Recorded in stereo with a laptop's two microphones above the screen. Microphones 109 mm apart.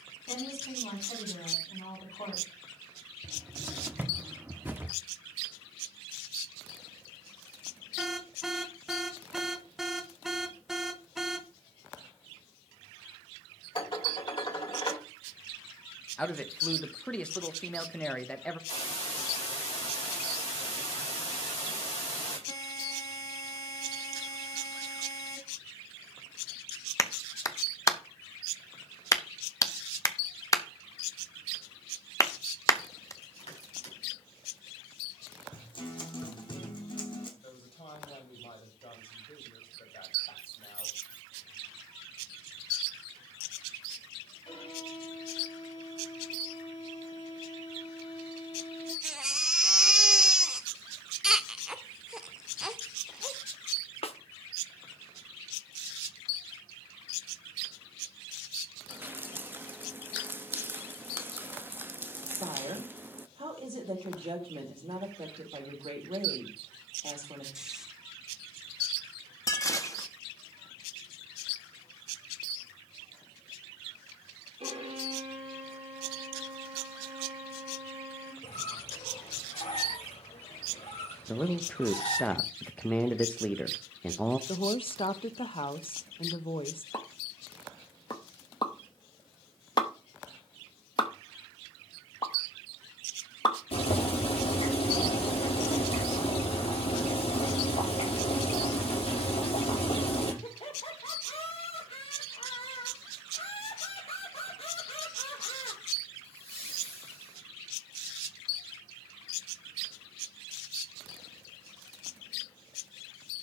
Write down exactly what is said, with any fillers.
Then was King everywhere in all the court. Out of it flew the prettiest little female canary that ever... Sire, how is it that your judgment is not affected by your great rage? Asked one of The little troop stopped at the command of its leader, and all the horse stopped at the house, and the voice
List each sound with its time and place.
0.3 s a woman speaking: 75° left (ahead or behind), 6.5 m
3.2 s a cupboard door: 15° right (ahead or behind), 0.6 m
8.0 s an alarm: 5° right (ahead or behind), 1.2 m
13.8 s dishes clattering: 50° left (ahead or behind), 2.5 m
16.2 s a man speaking: 10° left (ahead or behind), 0.7 m
18.7 s a hiss: 85° left, 5.5 m
22.5 s a buzzer: 40° left (ahead or behind), 2.5 m
27.0 s a clap: 30° left (ahead or behind), 0.7 m
33.2 s crushing: 75° left (ahead or behind), 5 m
35.5 s a guitar: 45° left (ahead or behind), 1.3 m
37.4 s a man speaking: 65° left (ahead or behind), 4.5 m
40.4 s keys jangling: 65° left (ahead or behind), 3.5 m
44.5 s a violin: 70° left (ahead or behind), 5 m
49.0 s a baby crying: 5° right (ahead or behind), 0.8 m
54.0 s a snare drum: 65° left (ahead or behind), 0.8 m
58.9 s dripping: 20° right (ahead or behind), 0.6 m
62.3 s a woman speaking: 65° right (ahead or behind), 3 m
67.5 s snoring: 5° right (ahead or behind), 1.2 m
69.5 s dishes clattering: 30° left (ahead or behind), 0.9 m
74.6 s a violin: 70° right (ahead or behind), 4 m
78.4 s a squeak: 75° left (ahead or behind), 1.8 m
81.3 s a man speaking: 10° left (ahead or behind), 0.6 m
84.5 s a woman speaking: 55° left (ahead or behind), 0.6 m
86.9 s a pop: 40° left (ahead or behind), 0.9 m
93.7 s boiling: 75° left (ahead or behind), 6.5 m
100.4 s laughter: 65° left (ahead or behind), 3 m
106.2 s laughter: 60° left (ahead or behind), 4.5 m